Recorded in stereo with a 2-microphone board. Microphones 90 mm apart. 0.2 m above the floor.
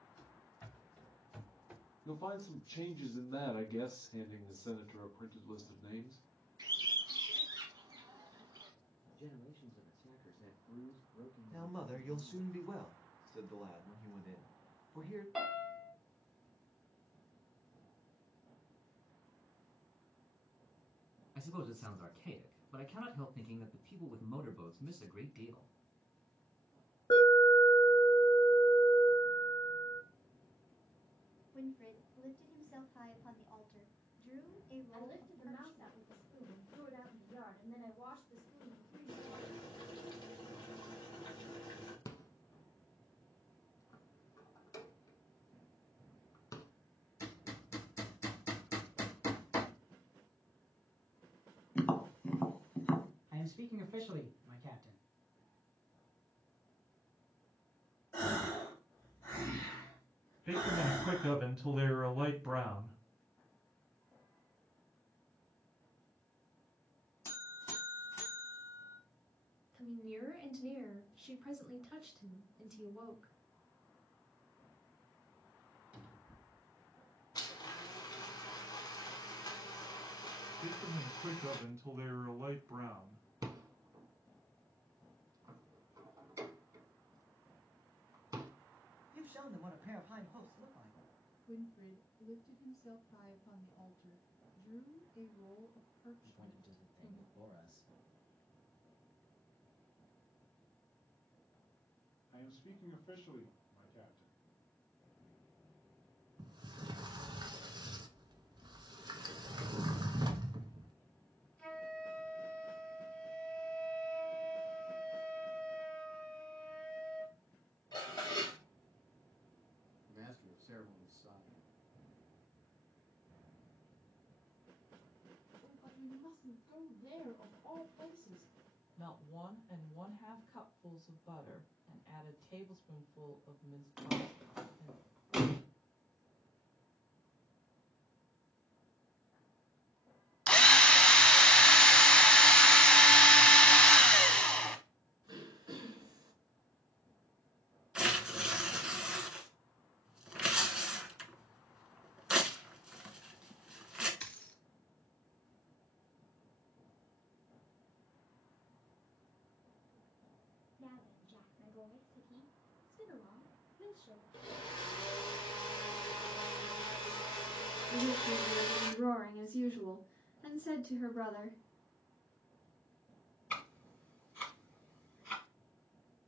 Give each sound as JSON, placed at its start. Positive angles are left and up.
{"t": 0.2, "sound": "running footsteps", "side_deg": 30, "distance_m": 3.0}
{"t": 2.0, "sound": "a man speaking", "side_deg": 50, "distance_m": 1.5}
{"t": 6.6, "sound": "a bird", "side_deg": -50, "distance_m": 1.1}
{"t": 9.2, "sound": "a man speaking", "side_deg": 45, "distance_m": 2.5}
{"t": 11.5, "sound": "a man speaking", "side_deg": 0, "distance_m": 1.3}
{"t": 15.3, "sound": "a piano", "side_deg": 0, "distance_m": 1.7}
{"t": 21.4, "sound": "a man speaking", "side_deg": 0, "distance_m": 2.5}
{"t": 27.1, "sound": "an alarm", "side_deg": 65, "distance_m": 1.6}
{"t": 31.5, "sound": "a woman speaking", "side_deg": 15, "distance_m": 1.0}
{"t": 34.9, "sound": "a woman speaking", "side_deg": 40, "distance_m": 3.0}
{"t": 39.1, "sound": "boiling", "side_deg": 60, "distance_m": 3.0}
{"t": 42.0, "sound": "a rattle", "side_deg": 40, "distance_m": 0.7}
{"t": 47.2, "sound": "hammering", "side_deg": 30, "distance_m": 2.5}
{"t": 51.8, "sound": "tapping", "side_deg": 15, "distance_m": 0.7}
{"t": 53.3, "sound": "a man speaking", "side_deg": -40, "distance_m": 1.8}
{"t": 58.1, "sound": "a gasp", "side_deg": 30, "distance_m": 3.0}
{"t": 60.5, "sound": "a man speaking", "side_deg": 0, "distance_m": 2.0}
{"t": 67.2, "sound": "a buzzer", "side_deg": 30, "distance_m": 1.9}
{"t": 69.7, "sound": "a woman speaking", "side_deg": -5, "distance_m": 2.0}
{"t": 75.9, "sound": "a cupboard door", "side_deg": -15, "distance_m": 1.4}
{"t": 77.3, "sound": "a blender", "side_deg": 50, "distance_m": 0.9}
{"t": 80.6, "sound": "a man speaking", "side_deg": -35, "distance_m": 1.5}
{"t": 83.4, "sound": "a rattle", "side_deg": -45, "distance_m": 1.1}
{"t": 89.1, "sound": "a man speaking", "side_deg": -20, "distance_m": 1.1}
{"t": 91.5, "sound": "a woman speaking", "side_deg": 40, "distance_m": 2.5}
{"t": 96.2, "sound": "a man speaking", "side_deg": 55, "distance_m": 3.0}
{"t": 102.3, "sound": "a man speaking", "side_deg": 55, "distance_m": 2.5}
{"t": 106.4, "sound": "a sliding door", "side_deg": -60, "distance_m": 0.8}
{"t": 111.6, "sound": "a flute", "side_deg": 10, "distance_m": 0.7}
{"t": 117.9, "sound": "dishes clattering", "side_deg": 45, "distance_m": 2.5}
{"t": 120.1, "sound": "a man speaking", "side_deg": -40, "distance_m": 1.5}
{"t": 125.6, "sound": "a woman speaking", "side_deg": 40, "distance_m": 2.5}
{"t": 129.0, "sound": "a woman speaking", "side_deg": 45, "distance_m": 3.0}
{"t": 134.0, "sound": "a door slam", "side_deg": -5, "distance_m": 1.1}
{"t": 140.5, "sound": "a drill", "side_deg": 10, "distance_m": 0.5}
{"t": 145.3, "sound": "throat clearing", "side_deg": -50, "distance_m": 1.4}
{"t": 147.9, "sound": "tearing paper", "side_deg": -10, "distance_m": 0.8}
{"t": 154.2, "sound": "a dropped coin", "side_deg": 15, "distance_m": 0.8}
{"t": 160.8, "sound": "a woman speaking", "side_deg": 15, "distance_m": 2.5}
{"t": 164.3, "sound": "a blender", "side_deg": 65, "distance_m": 2.0}
{"t": 167.9, "sound": "a woman speaking", "side_deg": 25, "distance_m": 3.5}
{"t": 173.5, "sound": "ticking", "side_deg": 15, "distance_m": 1.7}